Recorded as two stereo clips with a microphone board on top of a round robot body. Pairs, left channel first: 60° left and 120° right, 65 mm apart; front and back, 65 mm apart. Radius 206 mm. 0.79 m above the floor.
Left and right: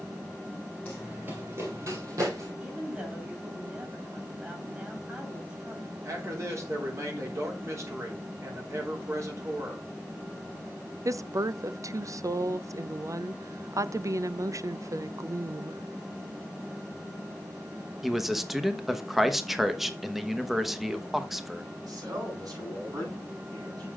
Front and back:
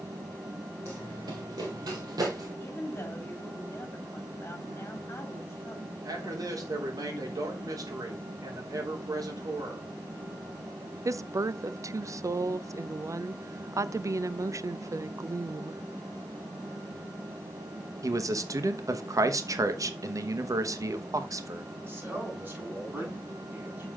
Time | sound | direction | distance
0.8 | running footsteps | 130° left | 0.8 m
2.6 | a woman speaking | 50° right | 2.5 m
6.0 | a man speaking | 160° right | 3 m
11.1 | a woman speaking | 150° right | 0.6 m
18.0 | a man speaking | 155° left | 1.2 m
21.9 | a man speaking | 125° right | 6 m